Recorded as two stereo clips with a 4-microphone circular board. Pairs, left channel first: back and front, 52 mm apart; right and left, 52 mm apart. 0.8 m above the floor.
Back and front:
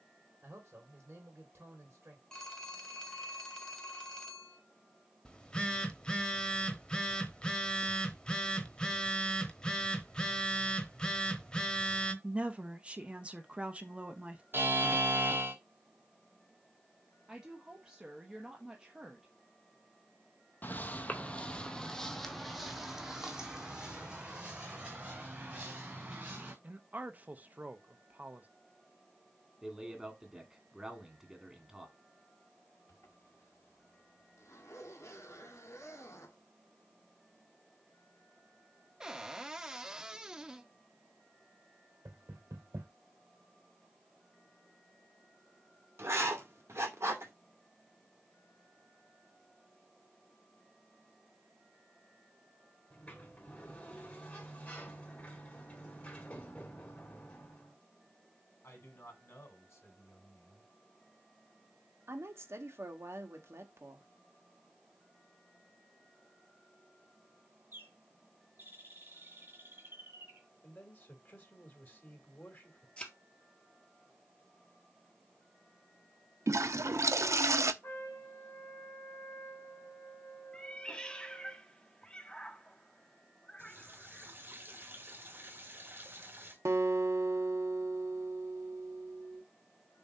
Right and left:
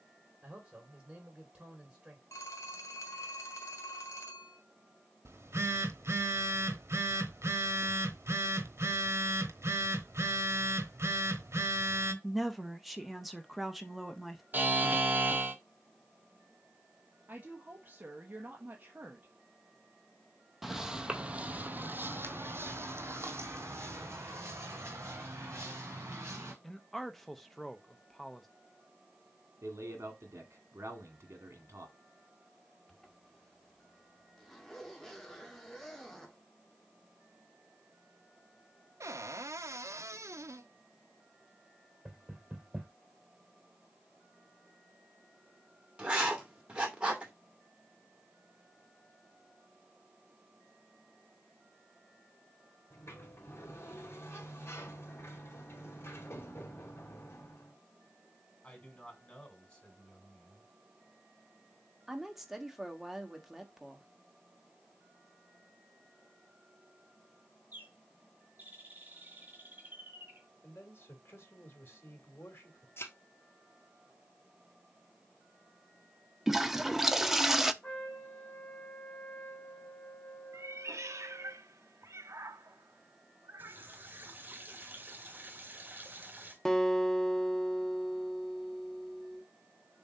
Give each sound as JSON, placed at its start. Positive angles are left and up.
{"t": 0.4, "sound": "a man speaking", "azimuth_deg": 25, "distance_m": 3.5}
{"t": 2.3, "sound": "a phone ringing", "azimuth_deg": -105, "distance_m": 1.8}
{"t": 5.2, "sound": "a phone buzzing", "azimuth_deg": 110, "distance_m": 1.0}
{"t": 12.2, "sound": "a woman speaking", "azimuth_deg": 5, "distance_m": 1.0}
{"t": 14.5, "sound": "a buzzer", "azimuth_deg": 40, "distance_m": 1.4}
{"t": 17.3, "sound": "a woman speaking", "azimuth_deg": 70, "distance_m": 1.2}
{"t": 20.6, "sound": "footsteps", "azimuth_deg": 175, "distance_m": 1.0}
{"t": 26.6, "sound": "a man speaking", "azimuth_deg": 0, "distance_m": 0.8}
{"t": 29.6, "sound": "a man speaking", "azimuth_deg": 80, "distance_m": 2.0}
{"t": 32.9, "sound": "a zipper", "azimuth_deg": -170, "distance_m": 1.6}
{"t": 39.0, "sound": "a cupboard door", "azimuth_deg": 80, "distance_m": 0.5}
{"t": 42.0, "sound": "knocking", "azimuth_deg": 20, "distance_m": 2.0}
{"t": 46.0, "sound": "writing", "azimuth_deg": 25, "distance_m": 2.5}
{"t": 52.9, "sound": "a sliding door", "azimuth_deg": -120, "distance_m": 2.5}
{"t": 58.6, "sound": "a man speaking", "azimuth_deg": -155, "distance_m": 3.5}
{"t": 62.1, "sound": "a woman speaking", "azimuth_deg": 10, "distance_m": 1.4}
{"t": 67.7, "sound": "a bird", "azimuth_deg": 45, "distance_m": 3.5}
{"t": 70.6, "sound": "a man speaking", "azimuth_deg": -130, "distance_m": 3.0}
{"t": 73.0, "sound": "a thud", "azimuth_deg": -115, "distance_m": 1.6}
{"t": 76.5, "sound": "a toilet flushing", "azimuth_deg": 10, "distance_m": 0.6}
{"t": 77.8, "sound": "a trumpet", "azimuth_deg": -145, "distance_m": 2.5}
{"t": 80.5, "sound": "a cat meowing", "azimuth_deg": 110, "distance_m": 0.8}
{"t": 83.6, "sound": "a running tap", "azimuth_deg": 45, "distance_m": 2.0}
{"t": 86.7, "sound": "a guitar", "azimuth_deg": -5, "distance_m": 0.8}